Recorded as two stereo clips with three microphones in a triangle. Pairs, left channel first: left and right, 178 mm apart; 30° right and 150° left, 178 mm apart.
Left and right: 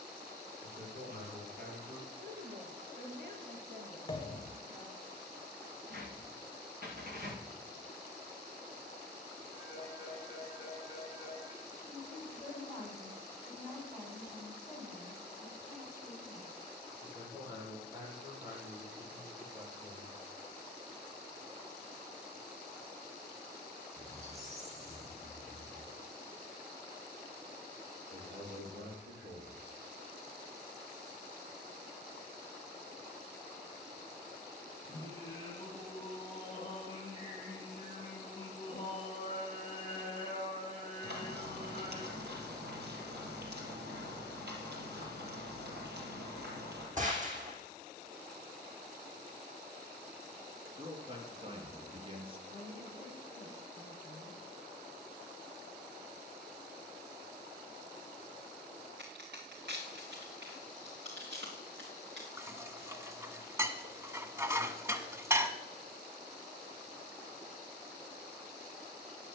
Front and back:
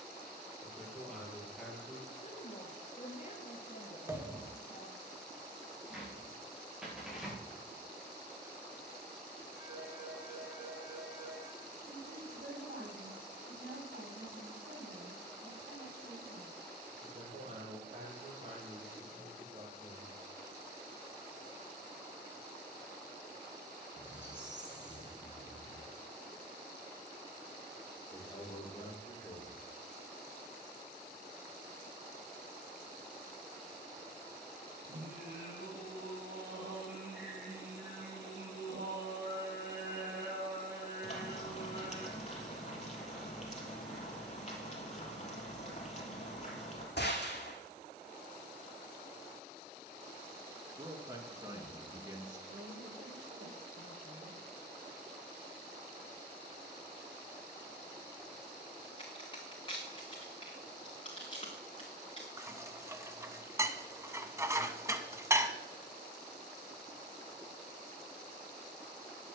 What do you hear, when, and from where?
0.6 s a man speaking: 120° right, 5.5 m; by 2.1 s 115° right, 4 m
2.2 s a woman speaking: 70° right, 3.5 m
4.1 s a pop: 100° left, 0.8 m
5.9 s a cupboard door: 125° right, 6.5 m
9.5 s a phone ringing: 155° left, 4.5 m
11.9 s a woman speaking: 165° left, 5.5 m
17.0 s a man speaking: 155° right, 7 m
24.0 s a squeak: 140° right, 2 m
28.1 s a man speaking: 95° right, 6.5 m
34.9 s singing: 150° left, 5 m
41.0 s frying: 80° right, 3.5 m
47.0 s a gunshot: 45° right, 2.5 m
50.8 s a man speaking: 145° right, 3 m
52.5 s a woman speaking: 165° left, 5 m
59.0 s a crack: 85° right, 4 m
62.4 s dishes clattering: 150° right, 0.8 m